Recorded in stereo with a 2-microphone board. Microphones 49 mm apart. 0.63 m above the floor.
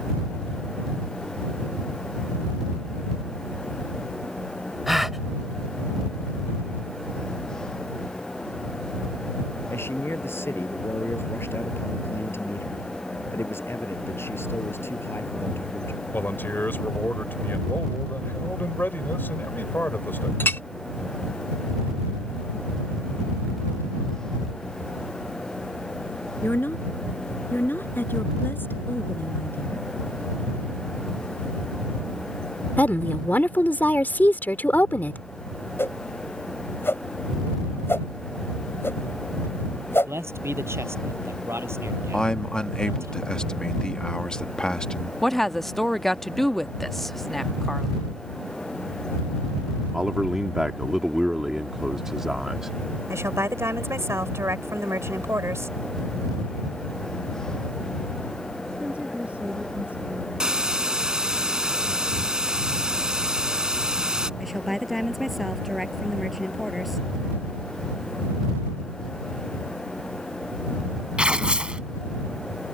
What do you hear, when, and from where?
4.9 s a gasp: 5° right (ahead or behind)
9.7 s a man speaking: 60° left (ahead or behind)
16.1 s a man speaking: 45° left (ahead or behind)
20.4 s a clink: 50° left (ahead or behind)
26.4 s a woman speaking: 45° left (ahead or behind)
32.8 s a woman speaking: 40° left (ahead or behind)
35.8 s a whoosh: 55° left (ahead or behind)
40.1 s a man speaking: 60° right (ahead or behind)
42.1 s a man speaking: 15° left (ahead or behind)
45.2 s a woman speaking: 5° left (ahead or behind)
49.9 s a man speaking: 10° right (ahead or behind)
53.1 s a woman speaking: 70° right (ahead or behind)
58.8 s a woman speaking: 25° right (ahead or behind)
60.4 s a hiss: 15° right (ahead or behind)
64.4 s a woman speaking: 5° right (ahead or behind)
71.2 s tearing paper: 20° right (ahead or behind)